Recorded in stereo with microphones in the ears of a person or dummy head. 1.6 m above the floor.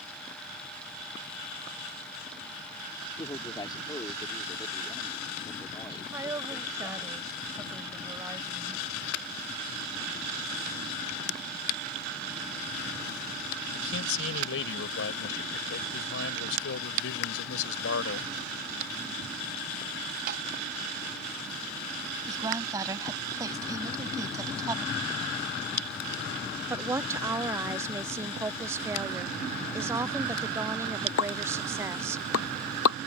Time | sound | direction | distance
3.2 | a man speaking | 20° left (ahead or behind) | ?
6.1 | a woman speaking | 15° right (ahead or behind) | ?
13.7 | a man speaking | 75° left (ahead or behind) | ?
20.3 | tapping | 55° right (ahead or behind) | ?
22.3 | a woman speaking | 20° right (ahead or behind) | ?
26.7 | a woman speaking | 15° right (ahead or behind) | ?
31.2 | a pop | 75° left (ahead or behind) | ?